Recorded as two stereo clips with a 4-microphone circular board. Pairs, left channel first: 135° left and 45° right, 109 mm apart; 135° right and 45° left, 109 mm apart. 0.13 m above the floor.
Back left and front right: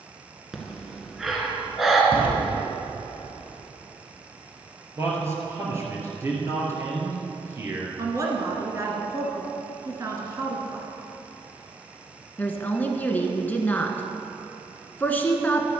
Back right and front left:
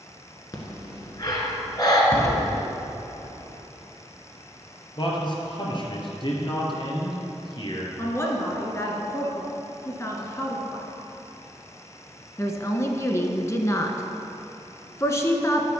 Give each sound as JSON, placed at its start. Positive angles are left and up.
{"t": 0.5, "sound": "breathing", "azimuth_deg": -130, "distance_m": 2.0}
{"t": 2.1, "sound": "an explosion", "azimuth_deg": 165, "distance_m": 1.9}
{"t": 5.0, "sound": "a man speaking", "azimuth_deg": -105, "distance_m": 2.5}
{"t": 8.0, "sound": "a woman speaking", "azimuth_deg": -85, "distance_m": 1.6}
{"t": 12.4, "sound": "a woman speaking", "azimuth_deg": -170, "distance_m": 1.3}